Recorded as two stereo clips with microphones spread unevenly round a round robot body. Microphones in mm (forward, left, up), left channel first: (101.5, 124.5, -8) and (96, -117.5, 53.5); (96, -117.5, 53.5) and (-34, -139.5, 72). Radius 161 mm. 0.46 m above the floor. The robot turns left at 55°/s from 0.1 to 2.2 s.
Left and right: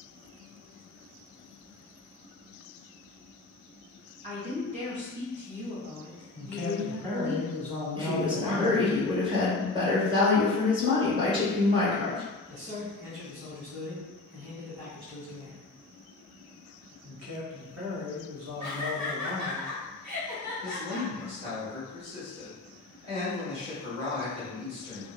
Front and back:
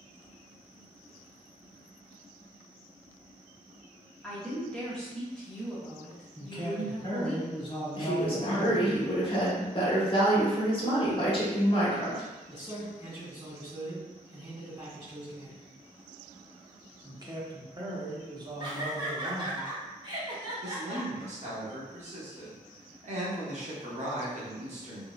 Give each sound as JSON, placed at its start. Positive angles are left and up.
{"t": 4.2, "sound": "a woman speaking", "azimuth_deg": -45, "distance_m": 0.8}
{"t": 6.3, "sound": "a man speaking", "azimuth_deg": 20, "distance_m": 1.3}
{"t": 8.0, "sound": "a woman speaking", "azimuth_deg": -10, "distance_m": 1.2}
{"t": 12.5, "sound": "a man speaking", "azimuth_deg": -140, "distance_m": 1.6}
{"t": 17.0, "sound": "a man speaking", "azimuth_deg": -115, "distance_m": 0.8}
{"t": 18.6, "sound": "laughter", "azimuth_deg": -115, "distance_m": 1.5}
{"t": 20.6, "sound": "a man speaking", "azimuth_deg": -165, "distance_m": 1.0}